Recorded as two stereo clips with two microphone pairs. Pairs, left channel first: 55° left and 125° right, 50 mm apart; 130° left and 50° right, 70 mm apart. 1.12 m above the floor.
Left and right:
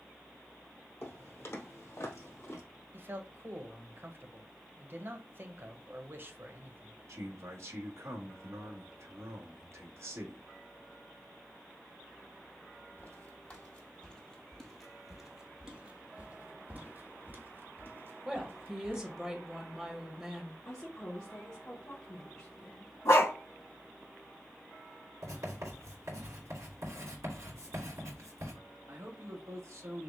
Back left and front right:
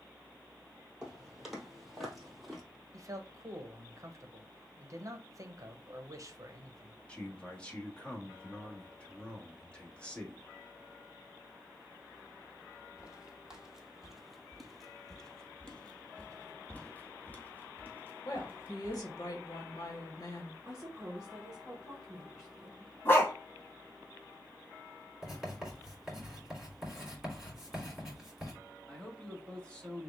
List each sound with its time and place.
1.0 s footsteps: 25° left, 2 m; by 2.6 s 45° left, 2.5 m
2.9 s a man speaking: 85° right, 0.9 m
7.1 s a man speaking: 155° right, 1.6 m
13.0 s footsteps: 20° left, 1.5 m; by 19.1 s 165° right, 2.5 m
18.2 s a woman speaking: 155° left, 1.4 m
20.6 s a woman speaking: 30° left, 1.5 m
23.1 s a dog barking: 70° left, 1.9 m
25.2 s writing: 135° right, 3 m
28.9 s a man speaking: 150° right, 1.6 m